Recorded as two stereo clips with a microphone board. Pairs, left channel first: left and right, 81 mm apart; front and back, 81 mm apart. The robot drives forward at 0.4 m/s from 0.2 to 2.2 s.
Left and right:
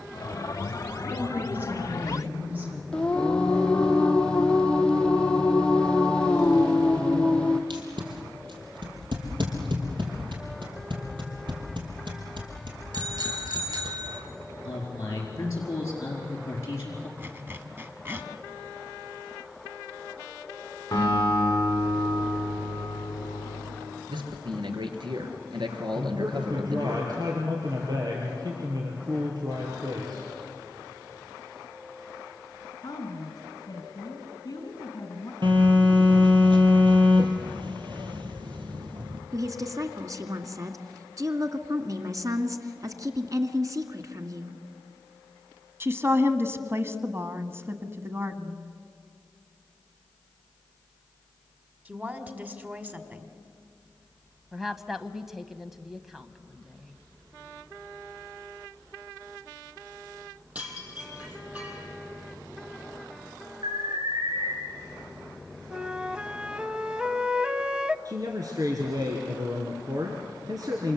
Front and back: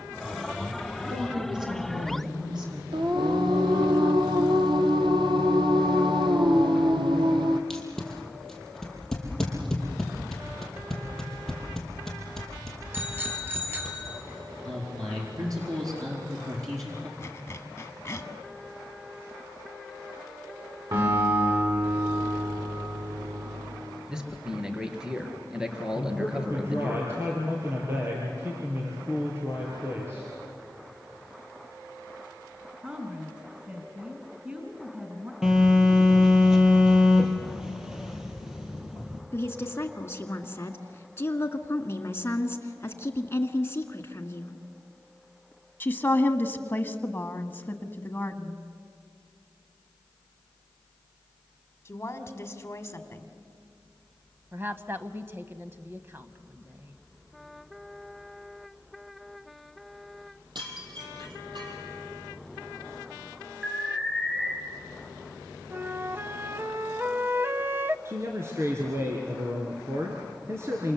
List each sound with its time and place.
1.1 s a woman speaking: 160° right, 8.5 m
2.9 s singing: 170° left, 2 m
7.7 s tape being pulled: 85° right, 4.5 m
12.9 s a bicycle bell: 120° right, 3.5 m
14.6 s a man speaking: 145° left, 4.5 m
17.2 s a zipper: 40° right, 1.5 m
20.9 s a guitar: 140° left, 10 m
24.1 s a man speaking: 100° right, 3.5 m
25.9 s a man speaking: 125° right, 4.5 m
32.8 s a woman speaking: 105° left, 2.5 m
35.4 s a phone buzzing: 95° right, 3 m
39.3 s a woman speaking: 55° right, 2.0 m
45.8 s a woman speaking: 50° right, 1.5 m
51.9 s a woman speaking: 35° right, 2 m
54.5 s a woman speaking: 170° right, 1.3 m
60.5 s dishes clattering: 160° right, 4.5 m
63.6 s an alarm: 90° right, 4 m
65.7 s a flute: 155° right, 0.7 m
68.0 s a man speaking: 125° right, 3 m